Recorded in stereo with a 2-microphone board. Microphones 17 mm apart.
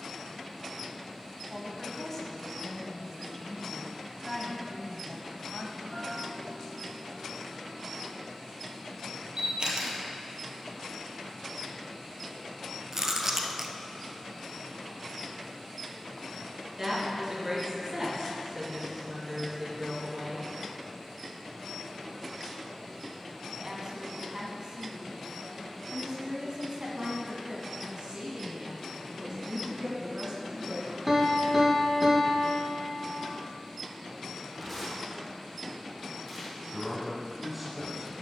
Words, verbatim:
That was a great success, said Missus Munder as they drove away. I absolutely had to see you. I'm serious and set mine for good. I'm saving you. Because you can get the rest of the way. There are three steps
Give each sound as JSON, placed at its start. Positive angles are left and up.
{"t": 1.5, "sound": "a woman speaking", "side_deg": 25, "distance_m": 1.1}
{"t": 5.9, "sound": "a guitar", "side_deg": 25, "distance_m": 2.0}
{"t": 9.4, "sound": "a camera shutter", "side_deg": -60, "distance_m": 1.4}
{"t": 12.9, "sound": "chewing", "side_deg": -25, "distance_m": 0.6}
{"t": 16.8, "sound": "a woman speaking", "side_deg": -15, "distance_m": 3.0}
{"t": 23.5, "sound": "a woman speaking", "side_deg": -40, "distance_m": 1.5}
{"t": 27.8, "sound": "a woman speaking", "side_deg": -45, "distance_m": 2.5}
{"t": 29.2, "sound": "a woman speaking", "side_deg": -45, "distance_m": 1.7}
{"t": 31.1, "sound": "a piano", "side_deg": -15, "distance_m": 1.3}
{"t": 34.6, "sound": "tearing paper", "side_deg": 5, "distance_m": 3.0}
{"t": 36.7, "sound": "a man speaking", "side_deg": -5, "distance_m": 1.7}